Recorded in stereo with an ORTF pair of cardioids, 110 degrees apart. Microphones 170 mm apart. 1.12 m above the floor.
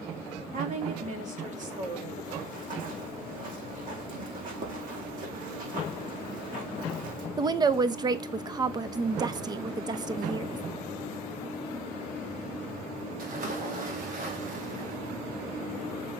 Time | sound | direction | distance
0.5 | a woman speaking | 50° right | 2.0 m
2.2 | running footsteps | 55° right | 3.5 m
7.4 | a woman speaking | 25° right | 0.8 m
13.2 | a splash | 60° right | 2.5 m